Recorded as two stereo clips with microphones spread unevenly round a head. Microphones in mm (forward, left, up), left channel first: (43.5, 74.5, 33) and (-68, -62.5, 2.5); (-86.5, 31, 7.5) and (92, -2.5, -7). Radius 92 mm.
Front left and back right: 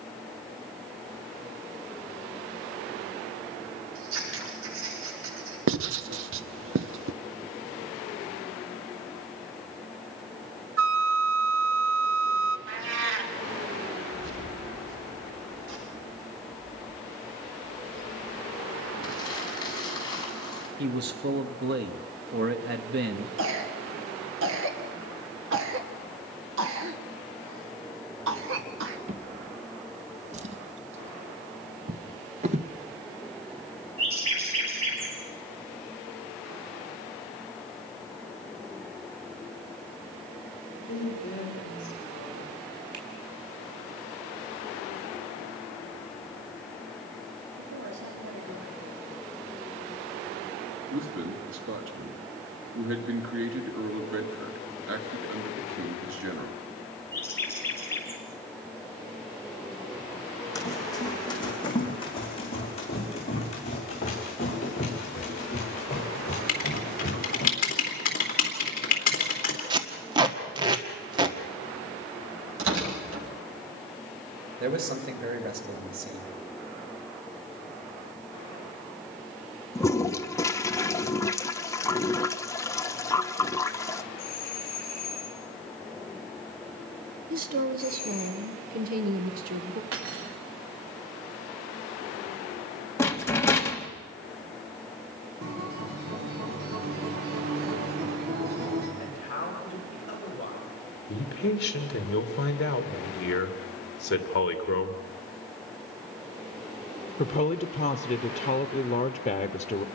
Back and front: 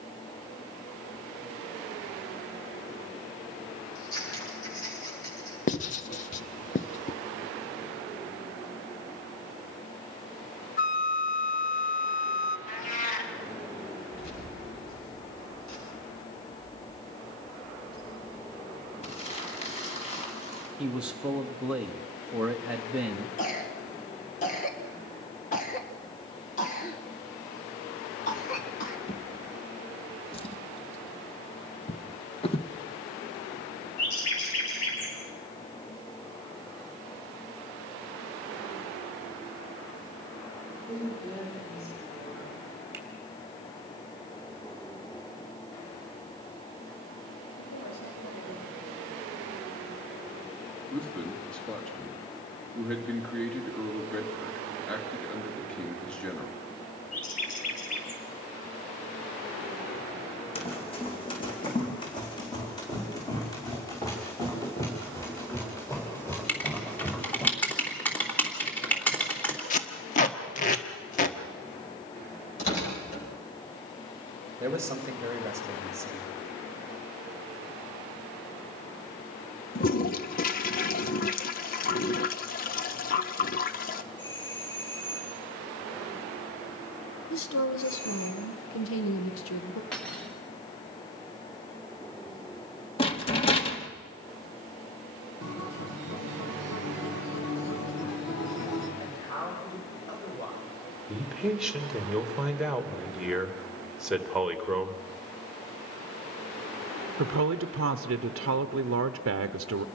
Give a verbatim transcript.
He was full of glee, for it had been Ruthven, a Scotsman, who had been created Earl of Bedford, acted under the king as general. There was something very restful in the scene. This door was a small, containing a mixture of books. How could it be otherwise? Be patient and you'll find out, my dear, said Polychrome. Rapoli deposited a tolerably large bag as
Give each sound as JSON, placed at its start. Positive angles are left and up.
{"t": 4.0, "sound": "scissors", "azimuth_deg": -120, "distance_m": 7.5}
{"t": 5.7, "sound": "writing", "azimuth_deg": -140, "distance_m": 0.7}
{"t": 10.8, "sound": "a flute", "azimuth_deg": -140, "distance_m": 0.8}
{"t": 12.7, "sound": "a cat meowing", "azimuth_deg": -145, "distance_m": 2.5}
{"t": 14.1, "sound": "keys jangling", "azimuth_deg": -145, "distance_m": 9.0}
{"t": 19.0, "sound": "crumpling", "azimuth_deg": 115, "distance_m": 6.0}
{"t": 20.8, "sound": "a man speaking", "azimuth_deg": -95, "distance_m": 1.2}
{"t": 23.4, "sound": "a cough", "azimuth_deg": -140, "distance_m": 1.7}
{"t": 29.1, "sound": "a drawer", "azimuth_deg": -170, "distance_m": 1.0}
{"t": 34.0, "sound": "a bird", "azimuth_deg": 170, "distance_m": 9.0}
{"t": 40.8, "sound": "a woman speaking", "azimuth_deg": 95, "distance_m": 5.0}
{"t": 42.9, "sound": "a finger snap", "azimuth_deg": -85, "distance_m": 3.0}
{"t": 47.6, "sound": "a woman speaking", "azimuth_deg": -150, "distance_m": 4.5}
{"t": 50.9, "sound": "a man speaking", "azimuth_deg": -105, "distance_m": 2.5}
{"t": 57.1, "sound": "a bird", "azimuth_deg": 125, "distance_m": 4.5}
{"t": 60.5, "sound": "running footsteps", "azimuth_deg": 115, "distance_m": 4.0}
{"t": 66.5, "sound": "writing", "azimuth_deg": 90, "distance_m": 3.5}
{"t": 69.7, "sound": "tape being pulled", "azimuth_deg": 165, "distance_m": 1.5}
{"t": 72.6, "sound": "tearing paper", "azimuth_deg": -135, "distance_m": 8.5}
{"t": 74.6, "sound": "a man speaking", "azimuth_deg": -85, "distance_m": 3.0}
{"t": 79.8, "sound": "a toilet flushing", "azimuth_deg": 125, "distance_m": 1.0}
{"t": 84.2, "sound": "a doorbell", "azimuth_deg": 90, "distance_m": 5.5}
{"t": 87.3, "sound": "a woman speaking", "azimuth_deg": -170, "distance_m": 1.9}
{"t": 89.9, "sound": "cutlery clinking", "azimuth_deg": -105, "distance_m": 2.5}
{"t": 93.0, "sound": "a rattle", "azimuth_deg": 120, "distance_m": 1.6}
{"t": 95.4, "sound": "a guitar", "azimuth_deg": -160, "distance_m": 5.0}
{"t": 99.0, "sound": "a man speaking", "azimuth_deg": 100, "distance_m": 9.5}
{"t": 101.1, "sound": "a man speaking", "azimuth_deg": 75, "distance_m": 2.0}
{"t": 107.2, "sound": "a woman speaking", "azimuth_deg": 0, "distance_m": 0.8}